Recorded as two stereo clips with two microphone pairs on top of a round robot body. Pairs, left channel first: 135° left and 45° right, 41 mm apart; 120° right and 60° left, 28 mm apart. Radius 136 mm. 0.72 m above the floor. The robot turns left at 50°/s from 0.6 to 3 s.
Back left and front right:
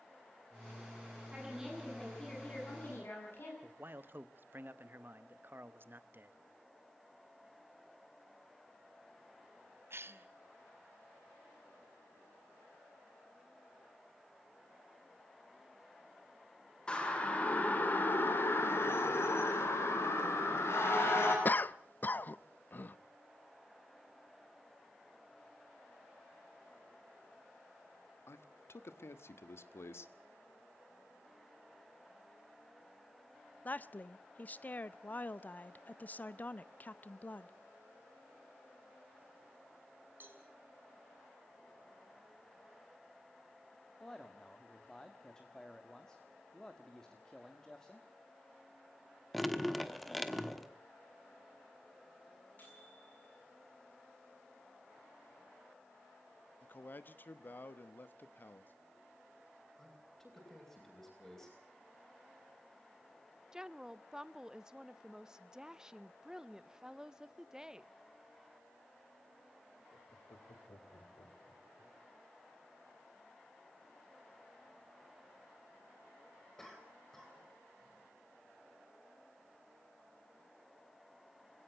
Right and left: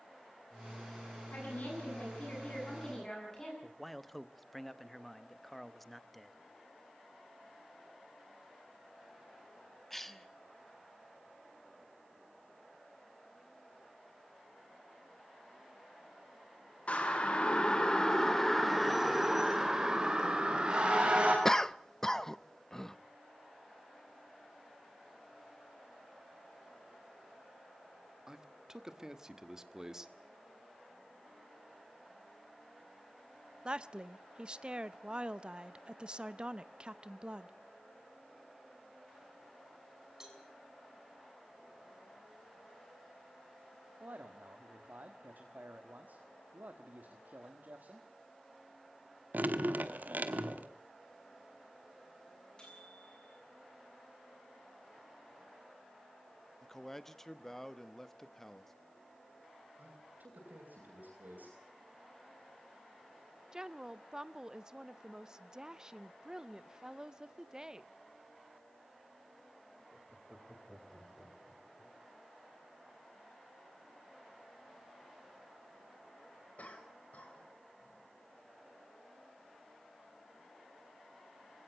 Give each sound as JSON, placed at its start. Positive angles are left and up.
{"t": 1.3, "sound": "a woman speaking", "azimuth_deg": -110, "distance_m": 10.0}
{"t": 3.6, "sound": "a man speaking", "azimuth_deg": -40, "distance_m": 1.2}
{"t": 9.9, "sound": "a cough", "azimuth_deg": -40, "distance_m": 1.3}
{"t": 16.9, "sound": "a siren", "azimuth_deg": -160, "distance_m": 4.0}
{"t": 21.4, "sound": "a cough", "azimuth_deg": 175, "distance_m": 0.7}
{"t": 28.3, "sound": "a man speaking", "azimuth_deg": 130, "distance_m": 1.4}
{"t": 33.6, "sound": "a woman speaking", "azimuth_deg": 105, "distance_m": 0.8}
{"t": 40.2, "sound": "a cowbell", "azimuth_deg": -5, "distance_m": 5.0}
{"t": 44.0, "sound": "a man speaking", "azimuth_deg": 60, "distance_m": 1.6}
{"t": 49.3, "sound": "dripping", "azimuth_deg": 45, "distance_m": 1.2}
{"t": 52.6, "sound": "a microwave", "azimuth_deg": 180, "distance_m": 8.0}
{"t": 56.6, "sound": "a man speaking", "azimuth_deg": 170, "distance_m": 1.2}
{"t": 59.8, "sound": "a man speaking", "azimuth_deg": 50, "distance_m": 9.0}
{"t": 63.5, "sound": "a woman speaking", "azimuth_deg": 5, "distance_m": 0.8}
{"t": 69.9, "sound": "laughter", "azimuth_deg": 145, "distance_m": 2.5}
{"t": 76.6, "sound": "a cough", "azimuth_deg": -145, "distance_m": 5.0}